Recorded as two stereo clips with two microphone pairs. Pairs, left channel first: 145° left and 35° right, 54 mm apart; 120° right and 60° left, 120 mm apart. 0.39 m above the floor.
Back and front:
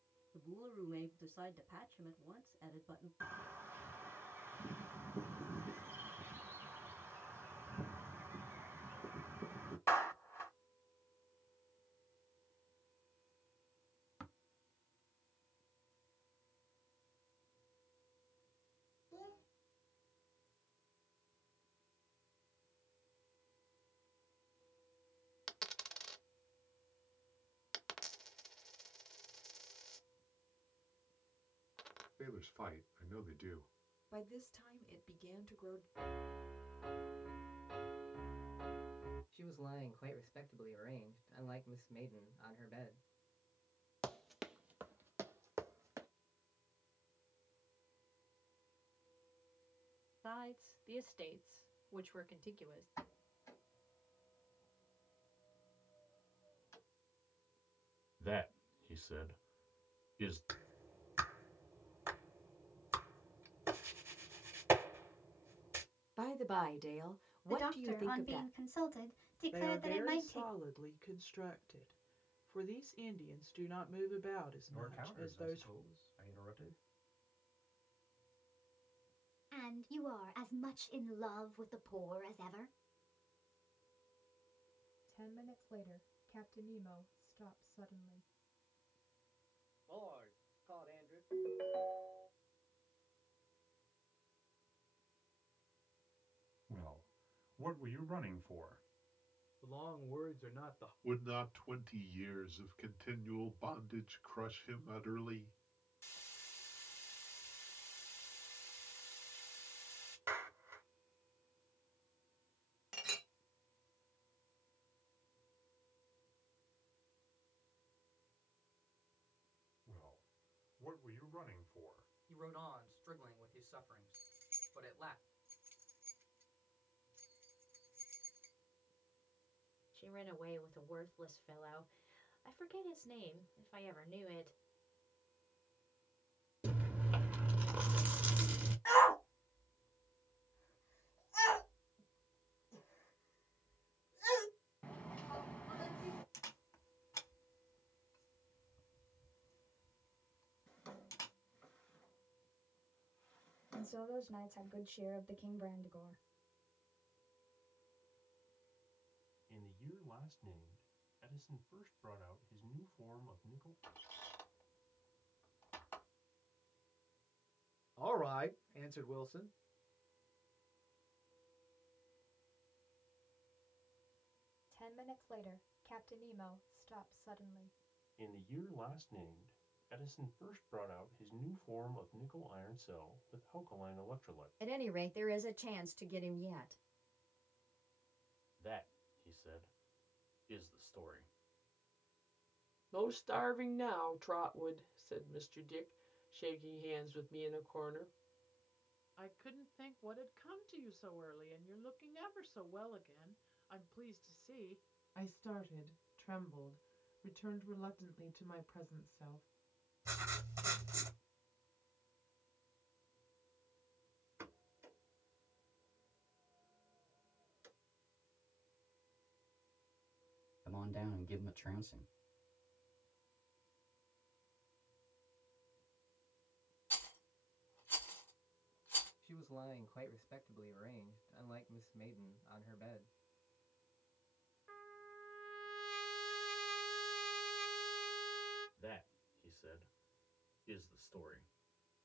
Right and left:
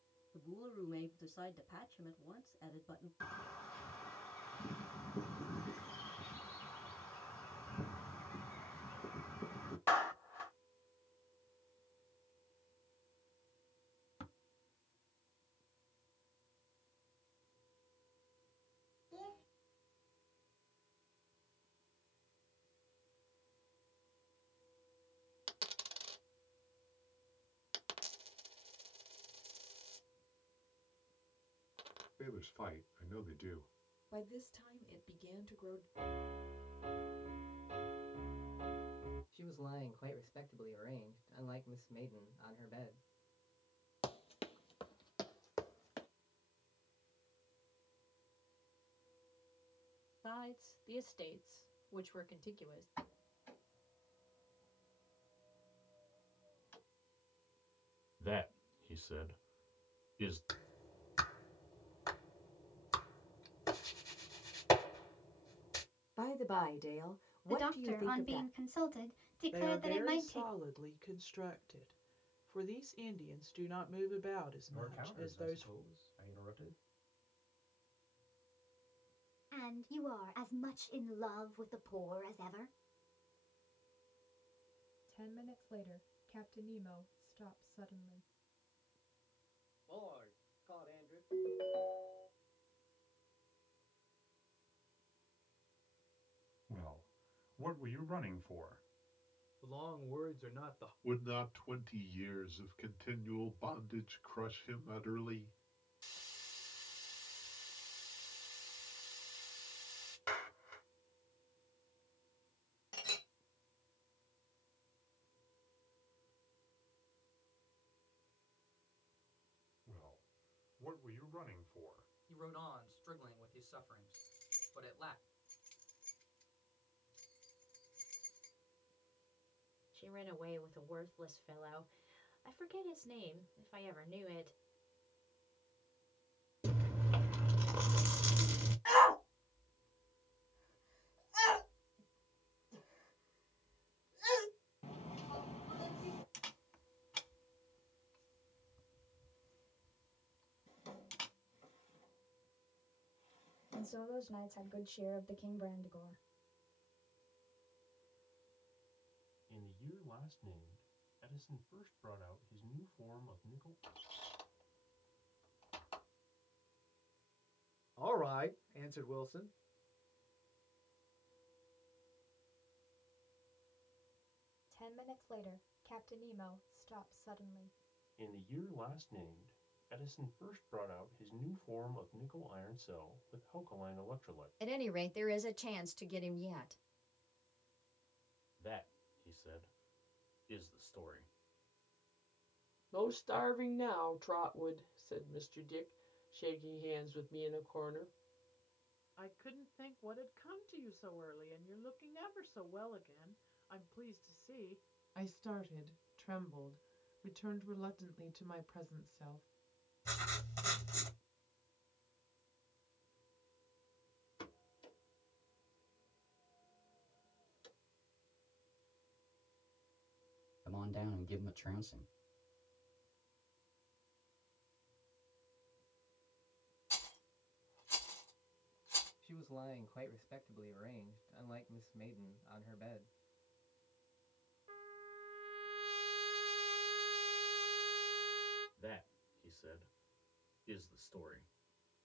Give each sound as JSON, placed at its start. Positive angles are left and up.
{"t": 0.3, "sound": "a woman speaking", "azimuth_deg": -65, "distance_m": 1.5}
{"t": 3.2, "sound": "a bird", "azimuth_deg": -55, "distance_m": 1.7}
{"t": 9.9, "sound": "a clap", "azimuth_deg": 175, "distance_m": 1.7}
{"t": 14.2, "sound": "tapping", "azimuth_deg": -135, "distance_m": 1.7}
{"t": 19.1, "sound": "a child speaking", "azimuth_deg": 155, "distance_m": 0.9}
{"t": 25.5, "sound": "a dropped coin", "azimuth_deg": 70, "distance_m": 0.6}
{"t": 32.2, "sound": "a man speaking", "azimuth_deg": -75, "distance_m": 1.1}
{"t": 34.1, "sound": "a woman speaking", "azimuth_deg": -140, "distance_m": 2.0}
{"t": 36.0, "sound": "a piano", "azimuth_deg": 55, "distance_m": 0.6}
{"t": 39.3, "sound": "a man speaking", "azimuth_deg": -145, "distance_m": 1.0}
{"t": 44.0, "sound": "running footsteps", "azimuth_deg": -145, "distance_m": 0.6}
{"t": 50.2, "sound": "a woman speaking", "azimuth_deg": -85, "distance_m": 1.1}
{"t": 53.0, "sound": "a pop", "azimuth_deg": 170, "distance_m": 1.6}
{"t": 58.2, "sound": "a man speaking", "azimuth_deg": -5, "distance_m": 1.3}
{"t": 60.5, "sound": "a clap", "azimuth_deg": -65, "distance_m": 1.2}
{"t": 66.2, "sound": "a woman speaking", "azimuth_deg": -130, "distance_m": 0.8}
{"t": 67.5, "sound": "a woman speaking", "azimuth_deg": 165, "distance_m": 1.9}
{"t": 69.5, "sound": "a woman speaking", "azimuth_deg": 165, "distance_m": 1.0}
{"t": 74.7, "sound": "a man speaking", "azimuth_deg": -165, "distance_m": 1.9}
{"t": 79.5, "sound": "a woman speaking", "azimuth_deg": -150, "distance_m": 1.1}
{"t": 85.1, "sound": "a woman speaking", "azimuth_deg": 165, "distance_m": 1.8}
{"t": 89.9, "sound": "a man speaking", "azimuth_deg": -65, "distance_m": 1.4}
{"t": 91.3, "sound": "a ringtone", "azimuth_deg": -155, "distance_m": 1.1}
{"t": 96.7, "sound": "a man speaking", "azimuth_deg": -15, "distance_m": 1.1}
{"t": 99.6, "sound": "a man speaking", "azimuth_deg": 155, "distance_m": 0.9}
{"t": 101.0, "sound": "a man speaking", "azimuth_deg": -65, "distance_m": 1.2}
{"t": 106.0, "sound": "frying", "azimuth_deg": -175, "distance_m": 1.2}
{"t": 110.3, "sound": "a clap", "azimuth_deg": -50, "distance_m": 1.3}
{"t": 112.9, "sound": "a clink", "azimuth_deg": -105, "distance_m": 0.9}
{"t": 119.9, "sound": "a man speaking", "azimuth_deg": 160, "distance_m": 1.8}
{"t": 122.3, "sound": "a man speaking", "azimuth_deg": -70, "distance_m": 1.7}
{"t": 124.1, "sound": "keys jangling", "azimuth_deg": -45, "distance_m": 0.9}
{"t": 129.9, "sound": "a woman speaking", "azimuth_deg": 120, "distance_m": 1.0}
{"t": 136.6, "sound": "chewing", "azimuth_deg": 0, "distance_m": 1.0}
{"t": 138.8, "sound": "a shout", "azimuth_deg": 160, "distance_m": 1.6}
{"t": 144.8, "sound": "a bird", "azimuth_deg": -145, "distance_m": 0.6}
{"t": 146.3, "sound": "a camera shutter", "azimuth_deg": 155, "distance_m": 1.3}
{"t": 150.7, "sound": "a drawer", "azimuth_deg": -145, "distance_m": 1.8}
{"t": 153.7, "sound": "a woman speaking", "azimuth_deg": -85, "distance_m": 1.5}
{"t": 159.5, "sound": "a man speaking", "azimuth_deg": -115, "distance_m": 1.7}
{"t": 163.8, "sound": "a squeak", "azimuth_deg": -160, "distance_m": 1.2}
{"t": 168.0, "sound": "a man speaking", "azimuth_deg": -175, "distance_m": 0.8}
{"t": 174.7, "sound": "a woman speaking", "azimuth_deg": -170, "distance_m": 1.5}
{"t": 178.2, "sound": "a man speaking", "azimuth_deg": 180, "distance_m": 1.3}
{"t": 184.6, "sound": "a woman speaking", "azimuth_deg": -25, "distance_m": 1.0}
{"t": 188.6, "sound": "a man speaking", "azimuth_deg": -65, "distance_m": 1.3}
{"t": 192.9, "sound": "a woman speaking", "azimuth_deg": -110, "distance_m": 1.2}
{"t": 199.2, "sound": "a woman speaking", "azimuth_deg": -145, "distance_m": 0.8}
{"t": 205.2, "sound": "a woman speaking", "azimuth_deg": 150, "distance_m": 1.5}
{"t": 210.1, "sound": "writing", "azimuth_deg": -55, "distance_m": 1.2}
{"t": 214.4, "sound": "a pop", "azimuth_deg": -75, "distance_m": 0.9}
{"t": 220.7, "sound": "a man speaking", "azimuth_deg": -175, "distance_m": 2.0}
{"t": 226.9, "sound": "a rattle", "azimuth_deg": 180, "distance_m": 1.1}
{"t": 229.2, "sound": "a man speaking", "azimuth_deg": 160, "distance_m": 1.8}
{"t": 234.7, "sound": "a trumpet", "azimuth_deg": 70, "distance_m": 0.6}
{"t": 238.8, "sound": "a man speaking", "azimuth_deg": 175, "distance_m": 1.4}